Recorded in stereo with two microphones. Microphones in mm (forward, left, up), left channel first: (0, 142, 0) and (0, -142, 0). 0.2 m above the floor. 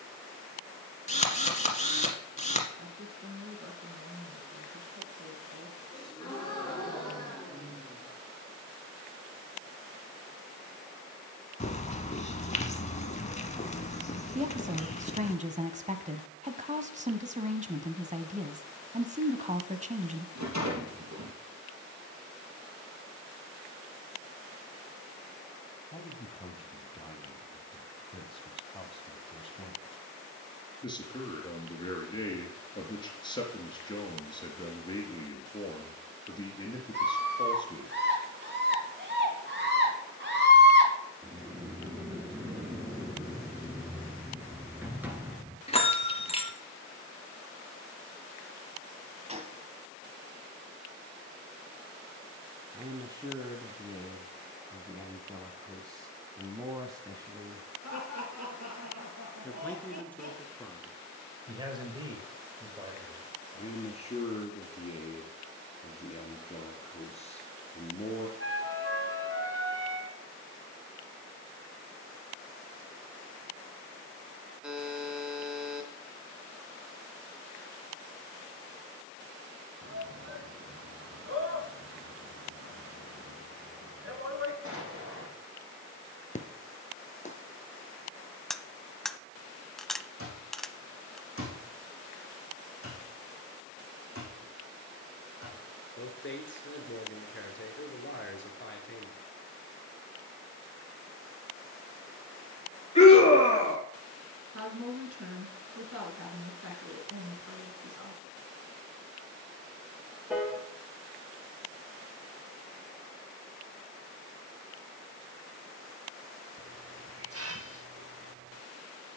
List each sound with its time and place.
1.1 s a drill: 25° left (ahead or behind), 1.8 m
2.8 s a woman speaking: 35° right (ahead or behind), 4.5 m
5.9 s a gasp: 15° left (ahead or behind), 3 m
11.6 s a bird: 25° left (ahead or behind), 0.9 m
14.3 s a woman speaking: 25° right (ahead or behind), 1.1 m
20.4 s a rattle: 70° right (ahead or behind), 4.5 m
25.9 s a man speaking: 20° left (ahead or behind), 1.2 m
30.8 s a man speaking: 15° left (ahead or behind), 3 m
36.9 s a scream: 40° right (ahead or behind), 4.5 m
41.2 s a sliding door: 5° right (ahead or behind), 2 m
45.7 s a bell: 20° left (ahead or behind), 1.5 m
49.3 s a gunshot: 25° right (ahead or behind), 1.4 m
52.7 s a man speaking: 15° right (ahead or behind), 1.4 m
57.8 s laughter: 65° right (ahead or behind), 4.5 m
59.4 s a man speaking: 5° left (ahead or behind), 2 m
61.5 s a man speaking: 15° right (ahead or behind), 4.5 m
63.5 s a man speaking: 20° left (ahead or behind), 3 m
68.4 s a flute: 45° right (ahead or behind), 2.5 m
74.6 s a buzzer: 5° right (ahead or behind), 2 m
79.8 s a shout: 55° right (ahead or behind), 3 m
84.6 s an explosion: 45° right (ahead or behind), 6.5 m
86.3 s an explosion: 25° left (ahead or behind), 1.3 m
88.5 s cutlery clinking: centre (ahead or behind), 0.6 m
90.2 s an alarm clock: 50° right (ahead or behind), 4.5 m
96.0 s a man speaking: 40° left (ahead or behind), 3 m
103.0 s a scream: 25° left (ahead or behind), 4 m
104.5 s a woman speaking: 55° right (ahead or behind), 2.5 m
110.3 s a piano: 5° right (ahead or behind), 3 m
116.6 s a hiss: 55° right (ahead or behind), 1.2 m